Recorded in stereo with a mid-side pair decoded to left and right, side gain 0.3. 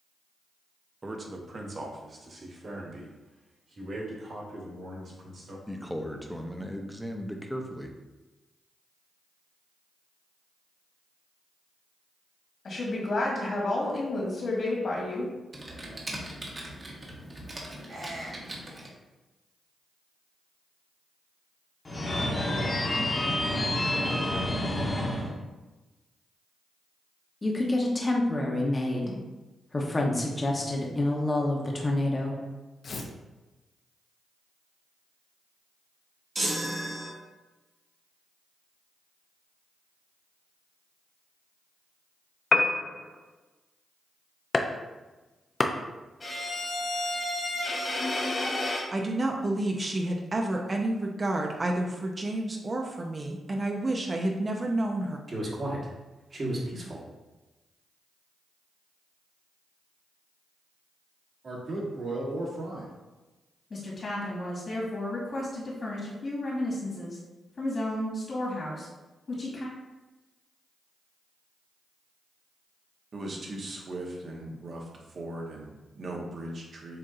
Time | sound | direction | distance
1.0 | a man speaking | 35° right | 0.8 m
5.7 | a man speaking | straight ahead | 0.8 m
12.7 | a woman speaking | 60° left | 1.8 m
15.5 | typing on a keyboard | 35° right | 1.3 m
17.9 | a squeak | 60° right | 2 m
21.9 | a phone ringing | 35° left | 1.1 m
27.4 | a woman speaking | 30° left | 1.0 m
32.8 | tearing paper | 65° left | 0.8 m
36.4 | a chime | 40° right | 2 m
42.5 | a piano | 50° left | 0.9 m
44.5 | chopping | 40° left | 0.6 m
46.2 | a violin | 40° left | 1.4 m
48.9 | a woman speaking | 40° right | 0.6 m
55.3 | a man speaking | 45° right | 1.6 m
61.4 | a man speaking | 60° right | 2 m
63.7 | a woman speaking | 55° left | 1.7 m
73.1 | a man speaking | 55° right | 1.1 m